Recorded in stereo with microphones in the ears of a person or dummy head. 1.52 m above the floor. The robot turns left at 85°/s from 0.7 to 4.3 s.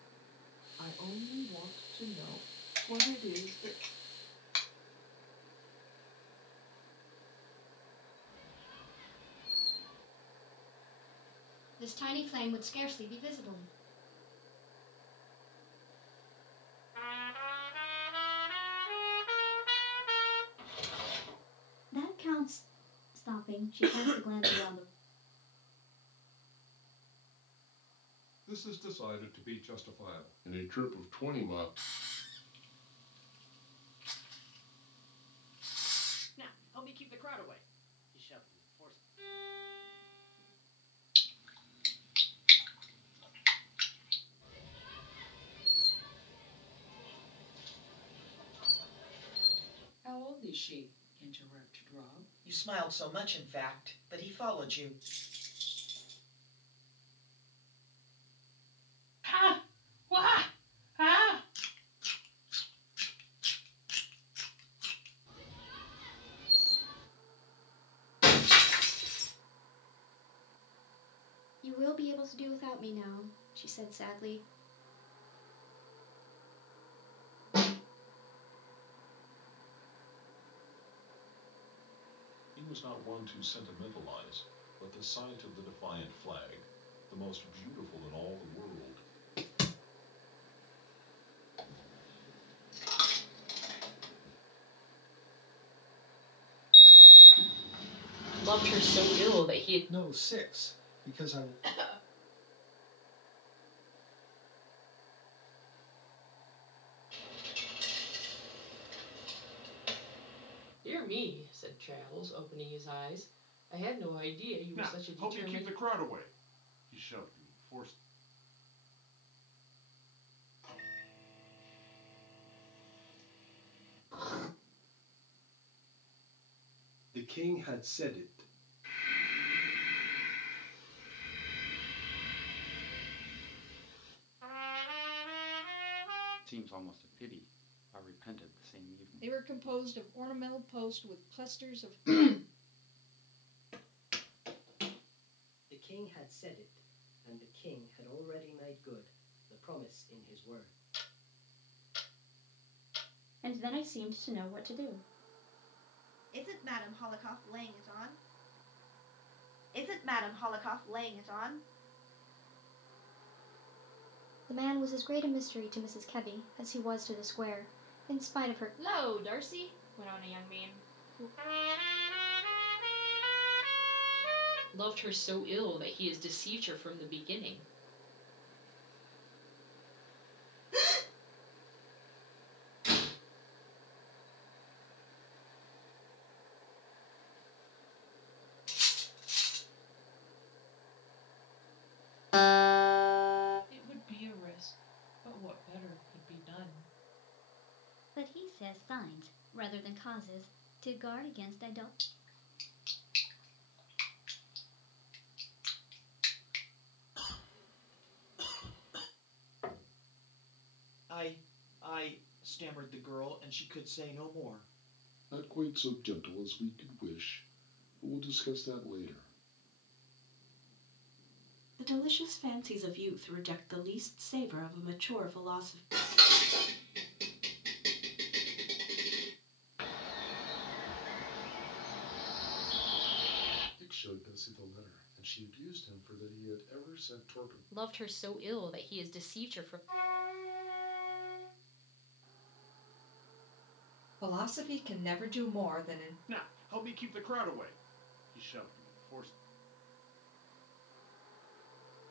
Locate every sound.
0.8 s a woman speaking: 80° right, 1.9 m; by 3.8 s 30° left, 1.9 m
2.8 s a camera shutter: 45° right (ahead or behind), 0.6 m; by 4.7 s 20° left (ahead or behind), 0.6 m
8.2 s a squeak: 35° left (ahead or behind), 1.0 m
11.8 s a woman speaking: 75° left (ahead or behind), 1.9 m
16.9 s a trumpet: 10° left (ahead or behind), 1.5 m
20.6 s a drawer: 5° left (ahead or behind), 1.8 m
21.9 s a woman speaking: 55° left (ahead or behind), 0.9 m
23.8 s a cough: 45° right (ahead or behind), 0.5 m
28.5 s a man speaking: 75° left (ahead or behind), 1.5 m
30.4 s a man speaking: 50° left (ahead or behind), 1.0 m
31.8 s a hiss: 5° left (ahead or behind), 1.1 m
36.4 s a man speaking: 35° left (ahead or behind), 1.1 m
39.2 s a violin: 20° right (ahead or behind), 1.9 m
41.1 s a splash: 10° right (ahead or behind), 2.5 m
44.4 s a squeak: 25° left (ahead or behind), 1.3 m
50.0 s a woman speaking: 5° right (ahead or behind), 2 m
52.5 s a man speaking: 10° right (ahead or behind), 2 m
55.0 s keys jangling: 55° right (ahead or behind), 1.2 m
59.2 s a scream: 50° right (ahead or behind), 0.7 m
61.5 s chewing: 60° left (ahead or behind), 0.6 m
65.3 s a squeak: 30° right (ahead or behind), 1.7 m
68.2 s breaking glass: 45° left (ahead or behind), 1.6 m
71.6 s a woman speaking: 70° left (ahead or behind), 0.8 m
77.5 s a snare drum: 30° right (ahead or behind), 1.8 m
82.6 s a man speaking: 65° left (ahead or behind), 1.5 m
89.4 s a crack: 25° left (ahead or behind), 0.9 m
91.6 s a dropped coin: 50° left (ahead or behind), 1.2 m
96.7 s a sliding door: 20° left (ahead or behind), 0.7 m
98.4 s a woman speaking: 15° right (ahead or behind), 2 m
99.9 s a man speaking: 35° right (ahead or behind), 1.9 m
101.6 s a cough: 45° right (ahead or behind), 1.2 m
107.1 s a dropped coin: 10° right (ahead or behind), 2 m
110.8 s a woman speaking: 30° right (ahead or behind), 1.7 m
114.8 s a man speaking: 35° right (ahead or behind), 0.7 m
120.6 s a microwave: centre (ahead or behind), 2.0 m
124.1 s writing: 5° right (ahead or behind), 2.5 m
127.1 s a man speaking: 40° right (ahead or behind), 0.9 m
128.8 s breathing: 45° left (ahead or behind), 1.7 m
134.4 s a trumpet: 80° right, 0.6 m
136.5 s a man speaking: 5° left (ahead or behind), 0.6 m
139.2 s a woman speaking: 40° right (ahead or behind), 0.6 m
142.1 s throat clearing: 50° left (ahead or behind), 1.3 m
143.7 s footsteps: 5° right (ahead or behind), 1.9 m; by 145.0 s 15° right (ahead or behind), 1.6 m
145.7 s a man speaking: 40° left (ahead or behind), 1.2 m
150.9 s ticking: 55° left (ahead or behind), 0.7 m
153.4 s a woman speaking: 15° right (ahead or behind), 1.0 m
156.3 s a woman speaking: 45° right (ahead or behind), 0.7 m
159.7 s a woman speaking: 5° right (ahead or behind), 0.8 m
164.5 s a woman speaking: 20° right (ahead or behind), 0.7 m
168.8 s a woman speaking: 15° right (ahead or behind), 0.7 m
171.4 s a trumpet: 30° right (ahead or behind), 1.6 m
174.7 s a woman speaking: 50° right (ahead or behind), 1.2 m
180.7 s a gasp: 10° right (ahead or behind), 0.9 m
182.8 s a door slam: 55° right (ahead or behind), 1.5 m
188.7 s cutlery clinking: 30° left (ahead or behind), 0.6 m
192.3 s a guitar: 80° left, 1.3 m
193.7 s a woman speaking: 35° left (ahead or behind), 1.4 m
198.2 s a woman speaking: 70° left (ahead or behind), 0.7 m
202.0 s a splash: 20° left (ahead or behind), 0.6 m
207.2 s a cough: 15° left (ahead or behind), 0.9 m
209.6 s knocking: 25° left (ahead or behind), 0.8 m
211.1 s a man speaking: 35° left (ahead or behind), 1.0 m
215.3 s a man speaking: 45° left (ahead or behind), 0.8 m
221.8 s a woman speaking: 80° right, 1.0 m
225.9 s dishes clattering: 50° right (ahead or behind), 1.5 m
229.8 s a bird: 45° left (ahead or behind), 0.8 m
233.8 s a man speaking: 85° left, 1.6 m
237.7 s a woman speaking: 5° right (ahead or behind), 0.7 m
239.9 s a flute: 10° left (ahead or behind), 1.2 m
244.2 s a woman speaking: 20° right (ahead or behind), 1.3 m
246.3 s a man speaking: 45° right (ahead or behind), 0.8 m